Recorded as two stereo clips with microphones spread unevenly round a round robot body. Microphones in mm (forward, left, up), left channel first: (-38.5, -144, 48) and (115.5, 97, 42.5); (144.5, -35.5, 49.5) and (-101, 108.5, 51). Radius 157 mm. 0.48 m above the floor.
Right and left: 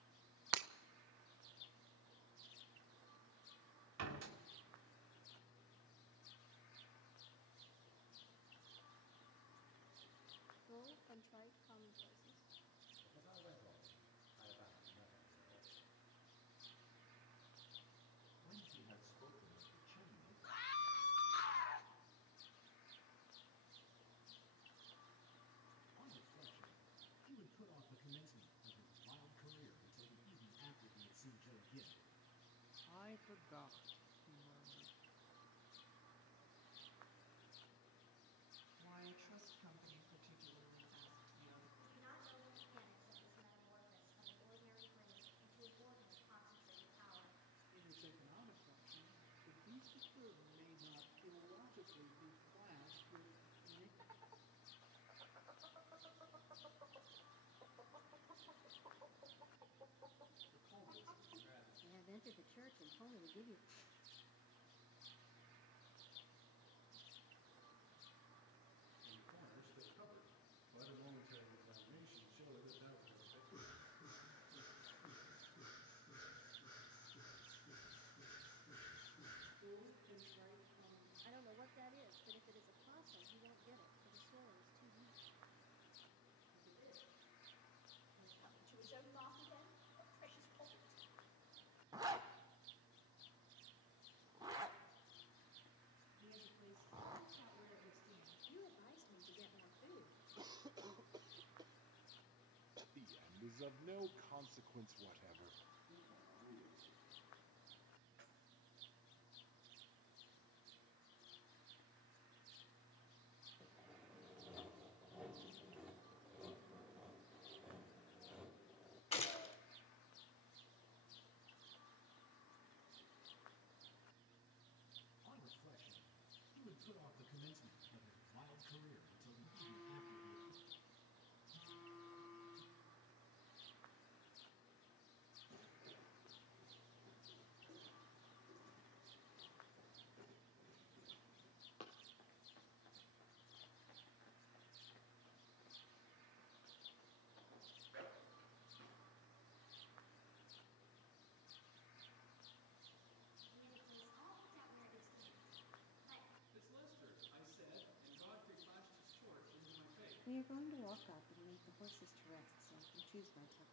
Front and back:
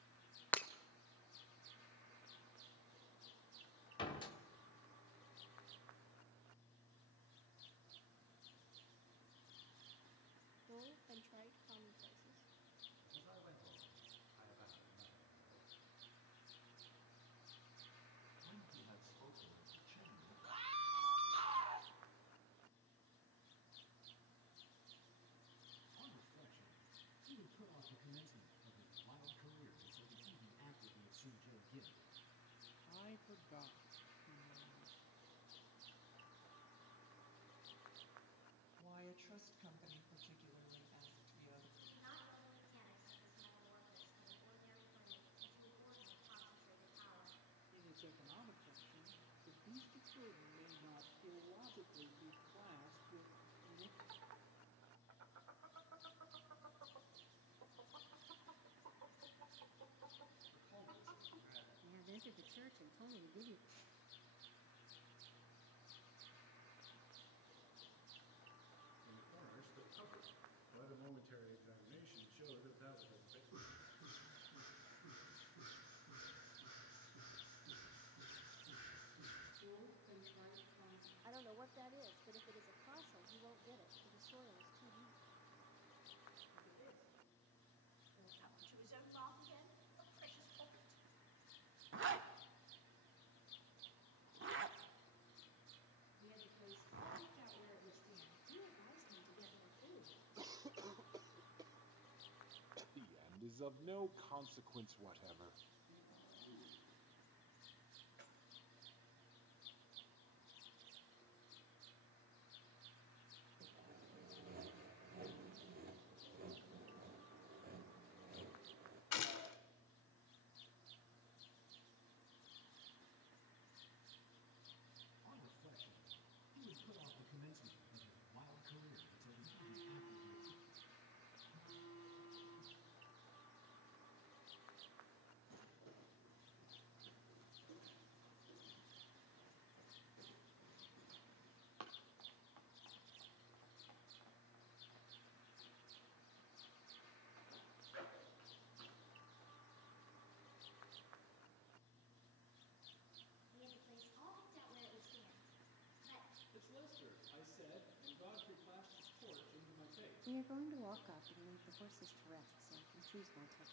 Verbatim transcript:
So, contrite farming choices. Mesela Renault, Taycan vesaire. When he had spoken, the chain looked up. On reflection, he would put off the commencement of his wild career until the evening after he had seen Joe again. I forgot, he murmured. Why a trust company particularly? Asked the other. We do not know the mechanics of this metamorphosis of an ordinary flame into an organ of concentrated power. In its economic function, the beast of burden may not illogically be classed with na- The culprits of humanity. They have entered the church and Tony will give you... In the corner stood a cupboard, but a momentary examination showed that that was just a bit... Full contrite farming. I don't know what that is, but if it is a fossil, you won't get it, for the soil is too deep. Look at this. What happened to his own mark again? A precious pocket. He had to place every cat where it would stand. You advised me to get more food. The end is of no consequence whatever. On reflection, he would put off the commencement of his wild career until the evening after he had... He had to place all things out where it would stand. But... It's Lester, I said, and Godfrey flashed his torch into my face. We are going to walk up and leave the horses to rest so I can choose my turkey.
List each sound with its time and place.
0.5 s breaking glass: 55° left, 0.7 m
4.0 s a door slam: 40° left, 2 m
10.7 s a woman speaking: 175° left, 0.9 m
13.0 s a man speaking: 165° left, 6 m
18.4 s a man speaking: 170° left, 4 m
20.4 s a scream: 150° right, 0.9 m
26.0 s a man speaking: 165° right, 4 m
32.9 s a woman speaking: 40° right, 0.7 m
38.8 s a woman speaking: 80° left, 3.5 m
41.8 s a woman speaking: 140° left, 7.5 m
47.7 s a man speaking: 95° left, 1.7 m
54.0 s laughter: 135° left, 2 m
60.5 s a man speaking: 145° left, 7 m
61.8 s a woman speaking: 155° left, 1.0 m
63.7 s tearing paper: 165° right, 4.5 m
69.0 s a man speaking: 110° left, 6.5 m
73.5 s breathing: 160° left, 10 m
79.6 s a woman speaking: 115° left, 8.5 m
81.2 s a woman speaking: 80° left, 0.9 m
86.5 s a woman speaking: 110° left, 10 m
88.4 s a woman speaking: 170° left, 3 m
91.9 s a zipper: 130° left, 1.4 m
96.2 s a woman speaking: 95° left, 4.5 m
98.5 s a woman speaking: 75° right, 2 m
100.4 s a cough: 100° left, 0.7 m
103.0 s a man speaking: 90° left, 0.8 m
105.9 s a man speaking: 135° left, 4.5 m
108.2 s keys jangling: 100° left, 1.8 m
113.6 s sawing: 140° left, 1.2 m
119.1 s a gunshot: 55° right, 1.7 m
125.2 s a man speaking: 170° right, 4.5 m
129.4 s a phone buzzing: 165° right, 5 m
135.4 s a rattle: 125° left, 7.5 m
141.8 s running footsteps: 170° left, 1.8 m; by 147.4 s 175° right, 9 m
147.5 s a zipper: 115° left, 4 m
153.5 s a woman speaking: 90° left, 7.5 m
156.5 s a man speaking: 85° left, 7.5 m
160.3 s a woman speaking: 155° right, 1.1 m